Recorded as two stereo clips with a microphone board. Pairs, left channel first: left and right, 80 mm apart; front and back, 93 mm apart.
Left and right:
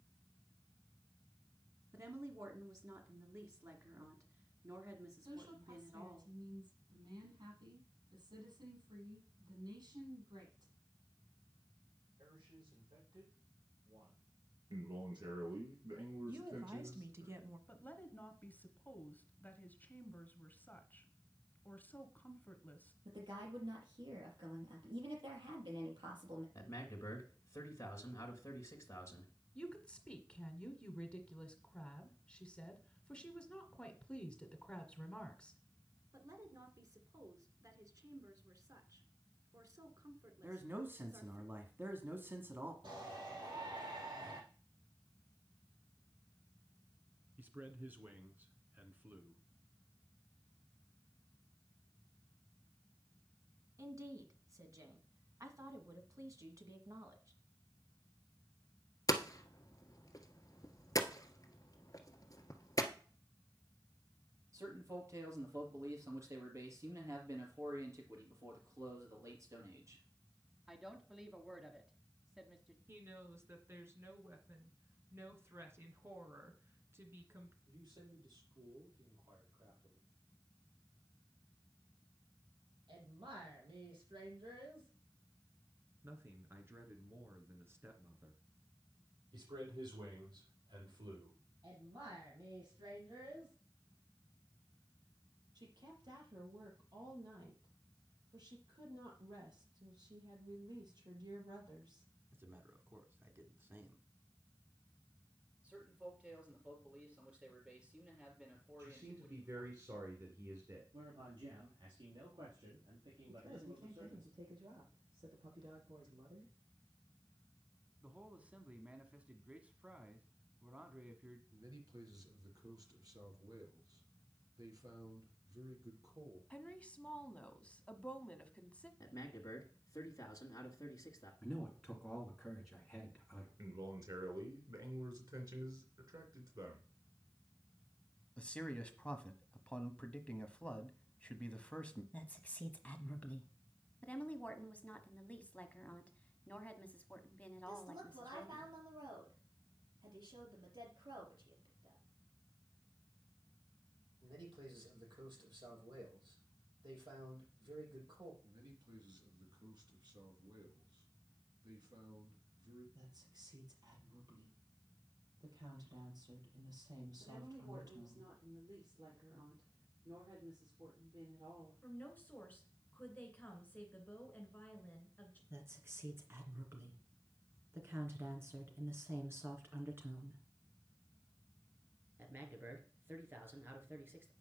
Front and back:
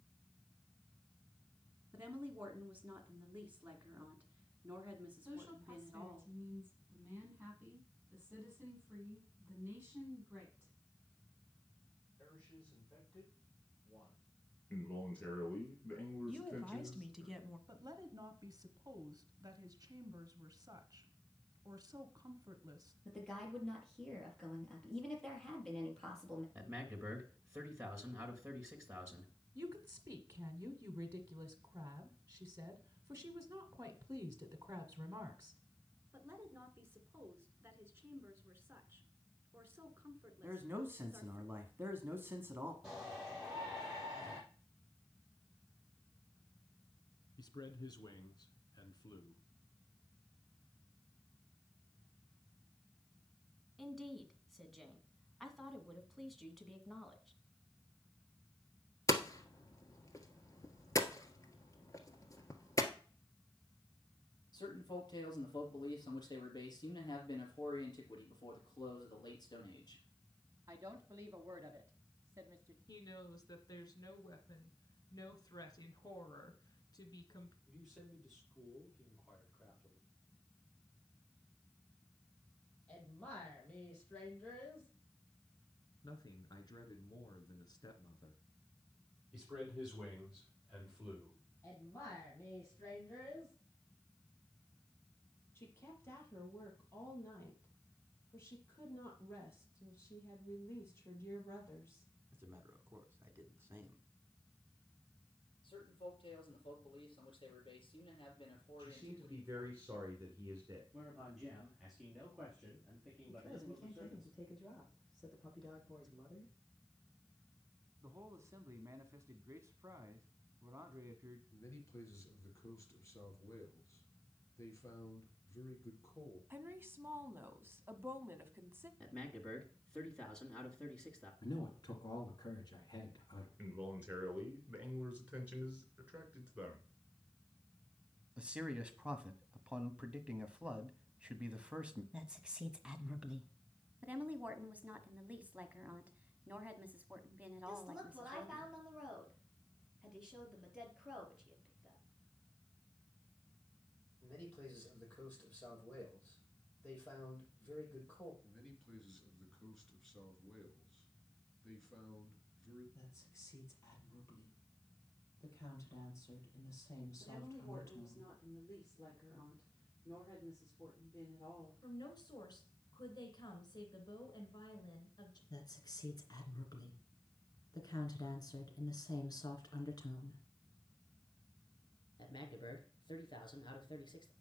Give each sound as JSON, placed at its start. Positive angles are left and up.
{"t": 1.9, "sound": "a woman speaking", "azimuth_deg": -115, "distance_m": 2.0}
{"t": 5.2, "sound": "a woman speaking", "azimuth_deg": -110, "distance_m": 6.0}
{"t": 12.2, "sound": "a man speaking", "azimuth_deg": -75, "distance_m": 7.5}
{"t": 14.7, "sound": "a man speaking", "azimuth_deg": -75, "distance_m": 4.0}
{"t": 16.3, "sound": "a woman speaking", "azimuth_deg": -95, "distance_m": 1.4}
{"t": 17.7, "sound": "a woman speaking", "azimuth_deg": 150, "distance_m": 1.4}
{"t": 23.1, "sound": "a woman speaking", "azimuth_deg": -85, "distance_m": 5.0}
{"t": 26.6, "sound": "a man speaking", "azimuth_deg": 115, "distance_m": 1.8}
{"t": 29.6, "sound": "a woman speaking", "azimuth_deg": 160, "distance_m": 1.5}
{"t": 36.1, "sound": "a woman speaking", "azimuth_deg": -120, "distance_m": 2.0}
{"t": 40.4, "sound": "a man speaking", "azimuth_deg": -130, "distance_m": 1.4}
{"t": 42.8, "sound": "a shout", "azimuth_deg": -100, "distance_m": 6.5}
{"t": 47.4, "sound": "a man speaking", "azimuth_deg": -25, "distance_m": 1.9}
{"t": 53.8, "sound": "a woman speaking", "azimuth_deg": -90, "distance_m": 2.0}
{"t": 59.1, "sound": "hammering", "azimuth_deg": 50, "distance_m": 1.4}
{"t": 64.5, "sound": "a man speaking", "azimuth_deg": -40, "distance_m": 4.0}
{"t": 70.7, "sound": "a woman speaking", "azimuth_deg": -165, "distance_m": 1.1}
{"t": 72.9, "sound": "a woman speaking", "azimuth_deg": -35, "distance_m": 2.0}
{"t": 77.7, "sound": "a man speaking", "azimuth_deg": -90, "distance_m": 5.5}
{"t": 82.9, "sound": "a woman speaking", "azimuth_deg": -80, "distance_m": 6.0}
{"t": 86.0, "sound": "a man speaking", "azimuth_deg": -35, "distance_m": 2.5}
{"t": 89.3, "sound": "a man speaking", "azimuth_deg": -100, "distance_m": 7.0}
{"t": 91.6, "sound": "a woman speaking", "azimuth_deg": -60, "distance_m": 6.0}
{"t": 95.5, "sound": "a woman speaking", "azimuth_deg": -65, "distance_m": 5.0}
{"t": 102.3, "sound": "a man speaking", "azimuth_deg": -130, "distance_m": 1.8}
{"t": 105.6, "sound": "a man speaking", "azimuth_deg": -10, "distance_m": 4.0}
{"t": 108.8, "sound": "a man speaking", "azimuth_deg": -125, "distance_m": 2.0}
{"t": 110.9, "sound": "a man speaking", "azimuth_deg": -95, "distance_m": 4.0}
{"t": 113.3, "sound": "a man speaking", "azimuth_deg": -85, "distance_m": 7.0}
{"t": 118.0, "sound": "a man speaking", "azimuth_deg": -150, "distance_m": 1.2}
{"t": 121.5, "sound": "a man speaking", "azimuth_deg": -55, "distance_m": 3.5}
{"t": 126.5, "sound": "a woman speaking", "azimuth_deg": 145, "distance_m": 1.1}
{"t": 129.0, "sound": "a man speaking", "azimuth_deg": 75, "distance_m": 1.8}
{"t": 131.4, "sound": "a man speaking", "azimuth_deg": 5, "distance_m": 2.5}
{"t": 133.6, "sound": "a man speaking", "azimuth_deg": -110, "distance_m": 3.5}
{"t": 138.4, "sound": "a man speaking", "azimuth_deg": 130, "distance_m": 1.1}
{"t": 142.1, "sound": "a woman speaking", "azimuth_deg": 115, "distance_m": 1.0}
{"t": 144.0, "sound": "a woman speaking", "azimuth_deg": 135, "distance_m": 1.3}
{"t": 147.7, "sound": "a woman speaking", "azimuth_deg": -95, "distance_m": 4.0}
{"t": 154.2, "sound": "a man speaking", "azimuth_deg": -75, "distance_m": 7.5}
{"t": 158.4, "sound": "a man speaking", "azimuth_deg": -85, "distance_m": 3.5}
{"t": 162.9, "sound": "a woman speaking", "azimuth_deg": -60, "distance_m": 4.5}
{"t": 167.2, "sound": "a woman speaking", "azimuth_deg": -60, "distance_m": 5.0}
{"t": 171.8, "sound": "a woman speaking", "azimuth_deg": 25, "distance_m": 2.5}
{"t": 175.5, "sound": "a woman speaking", "azimuth_deg": -35, "distance_m": 3.0}
{"t": 182.2, "sound": "a man speaking", "azimuth_deg": -25, "distance_m": 3.0}